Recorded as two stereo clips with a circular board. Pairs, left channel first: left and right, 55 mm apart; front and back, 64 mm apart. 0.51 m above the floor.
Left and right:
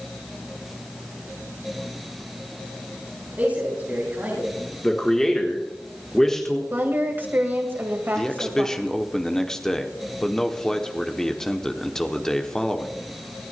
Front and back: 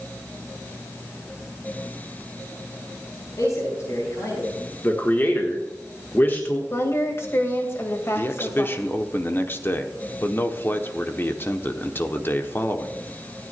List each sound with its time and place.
3.4 s a man speaking: 35° right, 8 m
4.8 s a man speaking: 15° left, 1.4 m
6.7 s a woman speaking: 40° right, 2 m
8.1 s a man speaking: 15° left, 1.0 m